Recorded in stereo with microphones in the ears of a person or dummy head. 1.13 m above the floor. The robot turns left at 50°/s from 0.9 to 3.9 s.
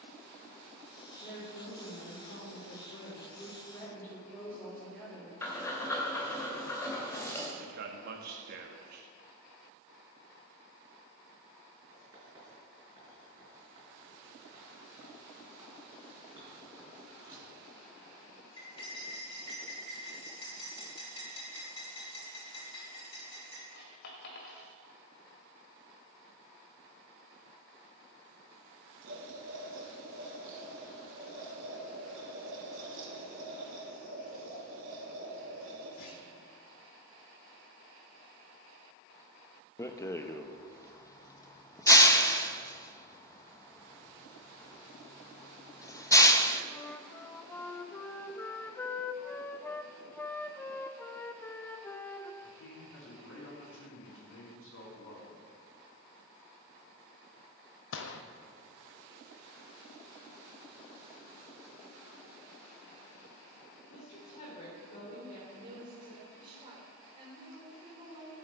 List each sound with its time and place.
1.2 s a woman speaking: 150° left, 3 m; by 5.3 s 15° left, 3 m
5.4 s breathing: 10° left (ahead or behind), 2.5 m
7.6 s a man speaking: 65° right (ahead or behind), 1.6 m
11.9 s writing: 30° right (ahead or behind), 4.5 m
18.6 s cutlery clinking: 40° left (ahead or behind), 4.5 m
23.8 s a dropped coin: 55° left (ahead or behind), 1.5 m
29.0 s boiling: 50° right (ahead or behind), 2 m
36.0 s a clunk: 45° left (ahead or behind), 0.8 m
39.8 s a rattle: 25° left (ahead or behind), 0.6 m
46.7 s a flute: 5° left (ahead or behind), 0.6 m
52.4 s a man speaking: 80° left, 3.5 m
57.9 s a gunshot: 85° left, 0.8 m
63.9 s a woman speaking: 30° left (ahead or behind), 3.5 m
65.5 s a woman speaking: 35° right (ahead or behind), 5 m